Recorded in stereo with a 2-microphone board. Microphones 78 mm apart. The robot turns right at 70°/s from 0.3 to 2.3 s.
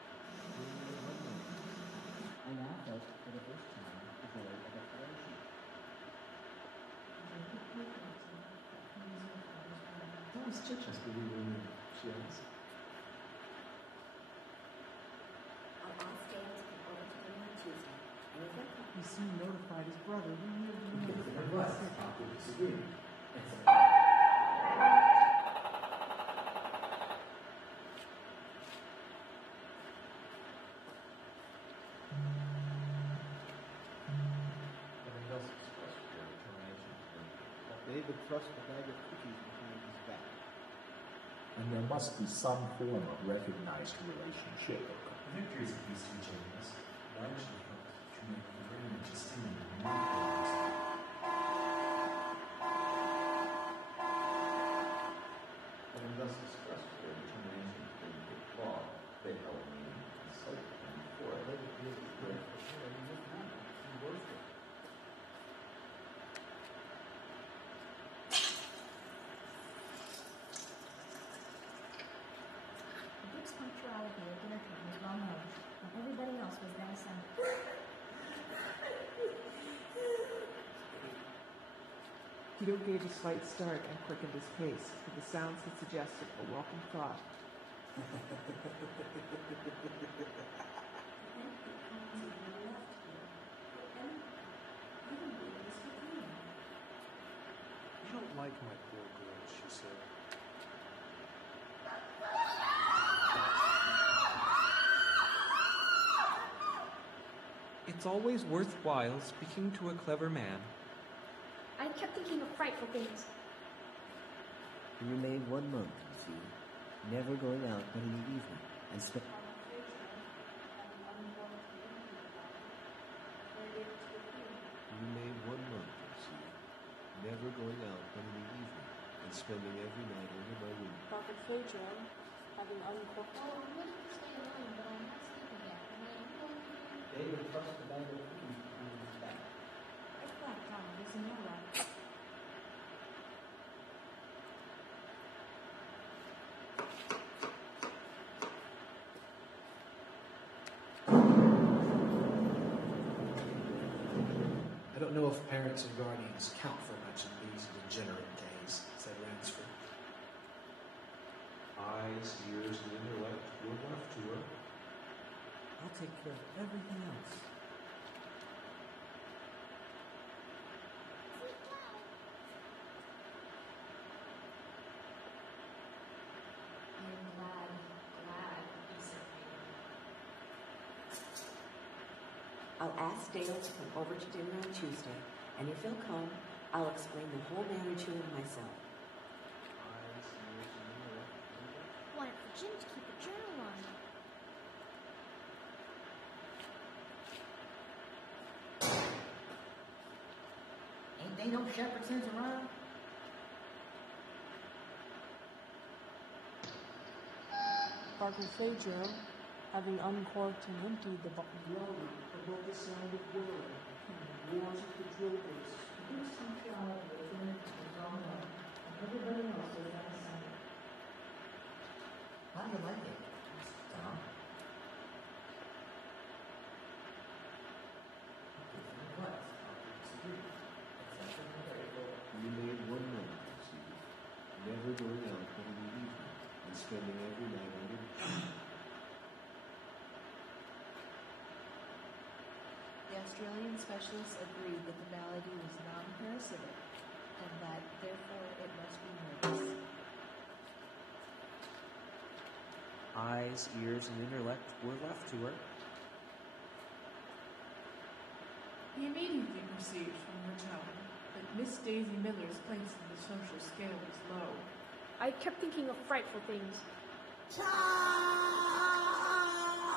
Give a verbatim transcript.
I now felt for the first time the void of a fellowship. To jest ciecza, spróbujmy przyjazd. He soon notified his brother. It was after the disagreement. David thrust a bag of cookies behind his back. And there must be some form of recognized relationship. Victories of these two chambers largely helped to make the very much esteemed and and thus expressed their determination to bring the law, they held me and cited them for it. Let it be as great for sure. I mean, this happened. He worked it. Punctuality at dinner time was well known, and everybody else was then assembled. Tito gave a slight start and quickened his pace, with the sounds that suggested a welcome thought. You don't like my poor girls, she said. It's always worthwhile speaking to a clever man. I kept thinking of frightful things. He remained one month, you see, never going out but in the evening, and spent... He remained one month, you see, never going out but in the evening, and spending every night over my room. Prophet Phaedra, having uncorked... Oh, I'm willing to stay alone, but I'm not sleeping yet. David thrust the bag of cookies behind his back. I thought, Tom, there's another one. I don't know if parents and guardians count for much in these degenerate days, said Ransford. Eyes, ears, and intellect were left to her. I'll take care of everything else. I'm glad, glad you sent me. I'll ask Dale to come over to dinner on Tuesday, and if he'll come, I'll explain the whole matter to him myself. Wanted for Jim to keep a journal on. Ain't they no Shepherdsons around? Doctor Phaedra, having uncorked and emptied the bottle, glowed above the sound of whirling and wars of the drill bits. This punctuality of dinner was well known, and everybody else was then assembled. How do you like it, Tom? What? You made one night, see, never going out but in the evening, and spending every night on it. The Australian specialists agreed that the malady was non-parasitic, and that, therefore, it must be nervous. Eyes, ears, and intellect were left to her. He immediately perceived from her tone that Miss Daisy Miller's place in the social scale was low. I kept thinking of frightful things. Child!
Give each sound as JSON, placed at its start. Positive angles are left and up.
{"t": 0.6, "sound": "a man speaking", "azimuth_deg": 65, "distance_m": 1.5}
{"t": 2.4, "sound": "a man speaking", "side_deg": 35, "distance_m": 2.5}
{"t": 7.1, "sound": "a woman speaking", "side_deg": -50, "distance_m": 8.0}
{"t": 10.3, "sound": "a man speaking", "side_deg": -60, "distance_m": 2.5}
{"t": 15.8, "sound": "a woman speaking", "side_deg": -30, "distance_m": 3.0}
{"t": 18.9, "sound": "a woman speaking", "side_deg": -45, "distance_m": 1.8}
{"t": 20.9, "sound": "a man speaking", "side_deg": -50, "distance_m": 3.5}
{"t": 23.7, "sound": "a fire alarm", "side_deg": -15, "distance_m": 8.0}
{"t": 25.4, "sound": "a gunshot", "side_deg": -25, "distance_m": 1.7}
{"t": 31.9, "sound": "a phone buzzing", "side_deg": -40, "distance_m": 2.0}
{"t": 35.0, "sound": "a man speaking", "side_deg": -20, "distance_m": 3.5}
{"t": 37.9, "sound": "a man speaking", "side_deg": 20, "distance_m": 1.3}
{"t": 41.6, "sound": "a man speaking", "side_deg": -75, "distance_m": 1.5}
{"t": 45.2, "sound": "a man speaking", "side_deg": 5, "distance_m": 8.5}
{"t": 49.8, "sound": "a buzzer", "side_deg": -30, "distance_m": 3.0}
{"t": 55.9, "sound": "a man speaking", "side_deg": -25, "distance_m": 4.0}
{"t": 61.3, "sound": "a man speaking", "side_deg": -30, "distance_m": 5.0}
{"t": 68.3, "sound": "a splash", "side_deg": -5, "distance_m": 1.8}
{"t": 73.2, "sound": "a woman speaking", "side_deg": 40, "distance_m": 1.9}
{"t": 77.4, "sound": "laughter", "side_deg": -60, "distance_m": 5.0}
{"t": 82.6, "sound": "a woman speaking", "side_deg": -25, "distance_m": 0.6}
{"t": 87.9, "sound": "laughter", "side_deg": -5, "distance_m": 2.5}
{"t": 91.2, "sound": "a woman speaking", "side_deg": 20, "distance_m": 4.5}
{"t": 98.0, "sound": "a man speaking", "side_deg": 5, "distance_m": 1.1}
{"t": 101.8, "sound": "a scream", "side_deg": -20, "distance_m": 2.5}
{"t": 107.9, "sound": "a man speaking", "side_deg": -5, "distance_m": 0.6}
{"t": 111.8, "sound": "a woman speaking", "side_deg": -10, "distance_m": 0.9}
{"t": 115.0, "sound": "a man speaking", "side_deg": 25, "distance_m": 0.6}
{"t": 119.3, "sound": "a woman speaking", "side_deg": -25, "distance_m": 4.5}
{"t": 124.9, "sound": "a man speaking", "side_deg": 5, "distance_m": 0.7}
{"t": 131.1, "sound": "a woman speaking", "side_deg": 85, "distance_m": 0.7}
{"t": 133.3, "sound": "a woman speaking", "side_deg": -70, "distance_m": 2.5}
{"t": 137.1, "sound": "a man speaking", "side_deg": -10, "distance_m": 7.5}
{"t": 140.2, "sound": "a woman speaking", "side_deg": -25, "distance_m": 1.8}
{"t": 141.7, "sound": "tearing paper", "side_deg": 20, "distance_m": 0.6}
{"t": 146.8, "sound": "chopping", "side_deg": 55, "distance_m": 0.8}
{"t": 151.1, "sound": "a door slam", "side_deg": -40, "distance_m": 3.0}
{"t": 154.9, "sound": "a man speaking", "side_deg": 25, "distance_m": 1.5}
{"t": 161.8, "sound": "a man speaking", "side_deg": 15, "distance_m": 1.9}
{"t": 165.8, "sound": "a man speaking", "side_deg": -30, "distance_m": 1.1}
{"t": 171.3, "sound": "a child speaking", "side_deg": -30, "distance_m": 1.2}
{"t": 177.0, "sound": "a woman speaking", "side_deg": -25, "distance_m": 5.5}
{"t": 181.1, "sound": "a camera shutter", "side_deg": -70, "distance_m": 6.5}
{"t": 182.8, "sound": "a woman speaking", "side_deg": -5, "distance_m": 1.6}
{"t": 189.8, "sound": "a man speaking", "side_deg": -30, "distance_m": 1.5}
{"t": 192.1, "sound": "a woman speaking", "side_deg": 10, "distance_m": 0.8}
{"t": 198.8, "sound": "a gunshot", "side_deg": -70, "distance_m": 3.0}
{"t": 201.2, "sound": "a man speaking", "side_deg": 25, "distance_m": 2.5}
{"t": 206.6, "sound": "an alarm", "side_deg": -45, "distance_m": 2.5}
{"t": 208.2, "sound": "a woman speaking", "side_deg": -70, "distance_m": 0.5}
{"t": 211.5, "sound": "a woman speaking", "side_deg": -55, "distance_m": 2.5}
{"t": 216.0, "sound": "a woman speaking", "side_deg": -30, "distance_m": 6.5}
{"t": 222.5, "sound": "a man speaking", "side_deg": 20, "distance_m": 8.5}
{"t": 228.6, "sound": "a man speaking", "side_deg": -60, "distance_m": 6.0}
{"t": 232.3, "sound": "a man speaking", "side_deg": -20, "distance_m": 2.0}
{"t": 238.1, "sound": "a gasp", "side_deg": -45, "distance_m": 8.5}
{"t": 243.1, "sound": "a woman speaking", "side_deg": 20, "distance_m": 1.1}
{"t": 249.4, "sound": "a snare drum", "side_deg": -40, "distance_m": 0.9}
{"t": 253.1, "sound": "a man speaking", "side_deg": 35, "distance_m": 0.6}
{"t": 259.0, "sound": "a woman speaking", "side_deg": -20, "distance_m": 1.8}
{"t": 265.2, "sound": "a woman speaking", "side_deg": -20, "distance_m": 0.7}
{"t": 267.5, "sound": "a scream", "side_deg": -60, "distance_m": 1.7}